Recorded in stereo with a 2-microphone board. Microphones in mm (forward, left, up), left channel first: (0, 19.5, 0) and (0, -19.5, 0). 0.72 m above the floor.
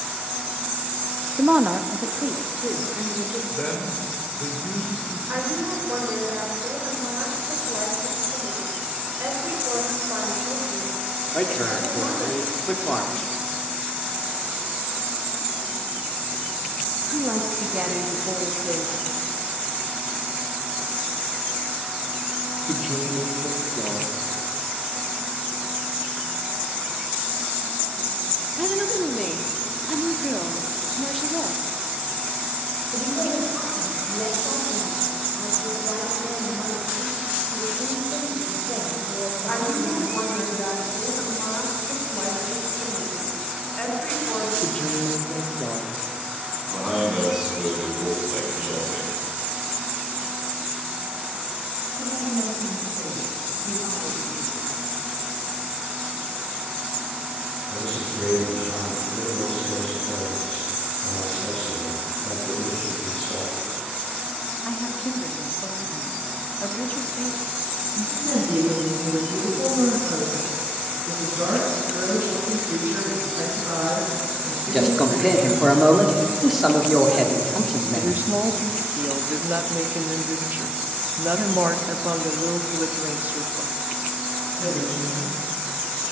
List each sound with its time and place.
1.4 s a woman speaking: 25° right (ahead or behind), 0.6 m; by 3.4 s 35° right (ahead or behind), 2.5 m
3.5 s a man speaking: 25° left (ahead or behind), 3 m
5.3 s a woman speaking: 75° right (ahead or behind), 3.5 m
11.3 s a man speaking: 15° left (ahead or behind), 1.6 m
17.1 s a woman speaking: 25° right (ahead or behind), 1.2 m
22.7 s a man speaking: 5° right (ahead or behind), 1.9 m
28.6 s a woman speaking: 5° left (ahead or behind), 1.1 m
32.9 s a woman speaking: centre (ahead or behind), 3 m
39.5 s a woman speaking: 25° left (ahead or behind), 5 m
44.6 s a man speaking: 25° left (ahead or behind), 1.6 m
46.7 s a man speaking: 5° right (ahead or behind), 5.5 m
52.0 s a woman speaking: 65° right (ahead or behind), 5 m
57.7 s a man speaking: 20° left (ahead or behind), 6 m
64.7 s a woman speaking: 30° left (ahead or behind), 1.2 m
68.0 s a woman speaking: 85° right, 5.5 m
74.7 s a man speaking: centre (ahead or behind), 1.8 m
78.0 s a woman speaking: 50° right (ahead or behind), 1.0 m
84.5 s a woman speaking: 35° left (ahead or behind), 6 m